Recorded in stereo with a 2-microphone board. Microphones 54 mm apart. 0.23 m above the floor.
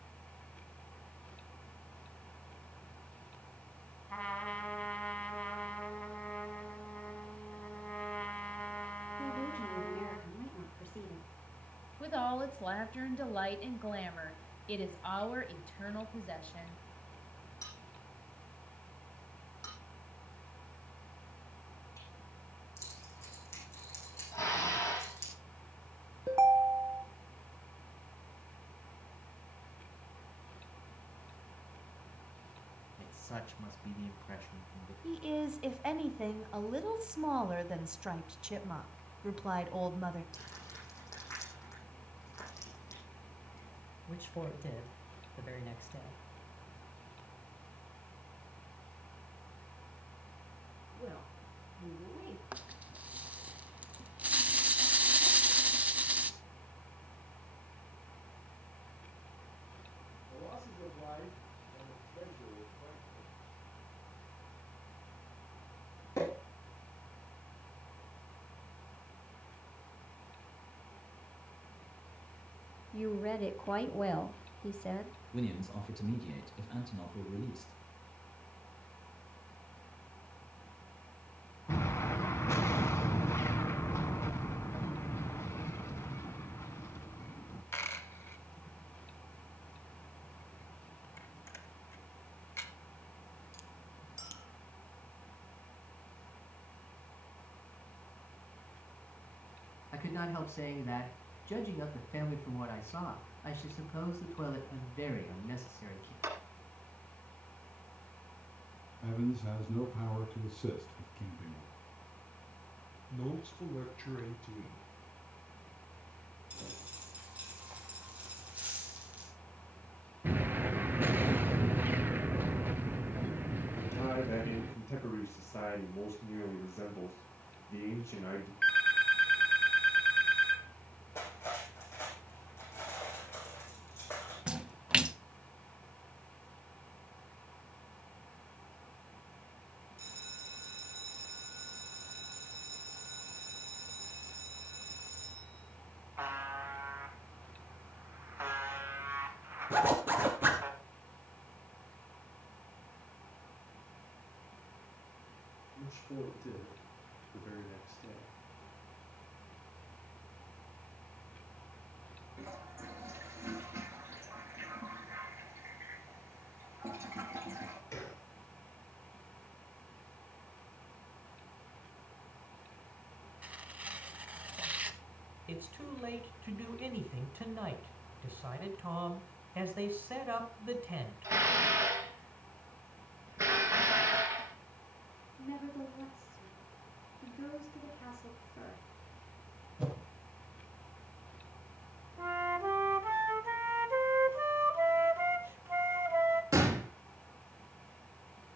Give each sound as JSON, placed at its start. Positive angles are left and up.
{"t": 4.1, "sound": "a trumpet", "side_deg": 25, "distance_m": 2.0}
{"t": 9.2, "sound": "a woman speaking", "side_deg": 40, "distance_m": 4.5}
{"t": 12.0, "sound": "a woman speaking", "side_deg": 25, "distance_m": 1.3}
{"t": 17.6, "sound": "a bell", "side_deg": 85, "distance_m": 9.0}
{"t": 22.8, "sound": "keys jangling", "side_deg": 60, "distance_m": 7.0}
{"t": 24.3, "sound": "dishes clattering", "side_deg": 75, "distance_m": 7.0}
{"t": 26.3, "sound": "a ringtone", "side_deg": -70, "distance_m": 0.9}
{"t": 33.0, "sound": "a man speaking", "side_deg": 45, "distance_m": 1.4}
{"t": 35.0, "sound": "a woman speaking", "side_deg": -15, "distance_m": 1.2}
{"t": 40.3, "sound": "crumpling", "side_deg": 75, "distance_m": 9.0}
{"t": 44.1, "sound": "a man speaking", "side_deg": 40, "distance_m": 1.3}
{"t": 51.0, "sound": "a woman speaking", "side_deg": -45, "distance_m": 3.5}
{"t": 52.5, "sound": "a rattle", "side_deg": -30, "distance_m": 0.6}
{"t": 60.3, "sound": "a man speaking", "side_deg": 75, "distance_m": 8.0}
{"t": 66.2, "sound": "a pop", "side_deg": 80, "distance_m": 8.0}
{"t": 72.9, "sound": "a woman speaking", "side_deg": 25, "distance_m": 1.0}
{"t": 75.3, "sound": "a man speaking", "side_deg": 15, "distance_m": 3.5}
{"t": 81.7, "sound": "an explosion", "side_deg": 55, "distance_m": 0.6}
{"t": 87.7, "sound": "a dropped coin", "side_deg": 55, "distance_m": 1.1}
{"t": 94.2, "sound": "a clink", "side_deg": -75, "distance_m": 3.5}
{"t": 99.9, "sound": "a man speaking", "side_deg": 50, "distance_m": 2.5}
{"t": 106.2, "sound": "a clap", "side_deg": -65, "distance_m": 2.5}
{"t": 109.0, "sound": "a man speaking", "side_deg": 10, "distance_m": 1.8}
{"t": 113.1, "sound": "a man speaking", "side_deg": 25, "distance_m": 4.5}
{"t": 116.5, "sound": "a dropped coin", "side_deg": -25, "distance_m": 4.0}
{"t": 120.2, "sound": "an explosion", "side_deg": -35, "distance_m": 0.6}
{"t": 123.8, "sound": "a man speaking", "side_deg": 65, "distance_m": 6.5}
{"t": 128.6, "sound": "a phone ringing", "side_deg": 20, "distance_m": 1.9}
{"t": 131.2, "sound": "cutlery clinking", "side_deg": 55, "distance_m": 5.0}
{"t": 134.5, "sound": "a splash", "side_deg": -20, "distance_m": 0.6}
{"t": 140.0, "sound": "a bell", "side_deg": -75, "distance_m": 2.0}
{"t": 146.2, "sound": "a buzzer", "side_deg": -45, "distance_m": 1.5}
{"t": 149.7, "sound": "a zipper", "side_deg": -40, "distance_m": 1.9}
{"t": 155.8, "sound": "a man speaking", "side_deg": 70, "distance_m": 4.0}
{"t": 162.4, "sound": "a toilet flushing", "side_deg": -60, "distance_m": 1.2}
{"t": 167.9, "sound": "a gunshot", "side_deg": 70, "distance_m": 3.5}
{"t": 173.4, "sound": "tearing paper", "side_deg": -30, "distance_m": 0.8}
{"t": 175.5, "sound": "a man speaking", "side_deg": -40, "distance_m": 2.0}
{"t": 181.2, "sound": "dishes clattering", "side_deg": -65, "distance_m": 2.5}
{"t": 185.4, "sound": "a woman speaking", "side_deg": 75, "distance_m": 3.5}
{"t": 189.8, "sound": "a whoosh", "side_deg": -20, "distance_m": 4.5}
{"t": 192.2, "sound": "a flute", "side_deg": -45, "distance_m": 0.7}
{"t": 196.5, "sound": "a gunshot", "side_deg": -85, "distance_m": 2.0}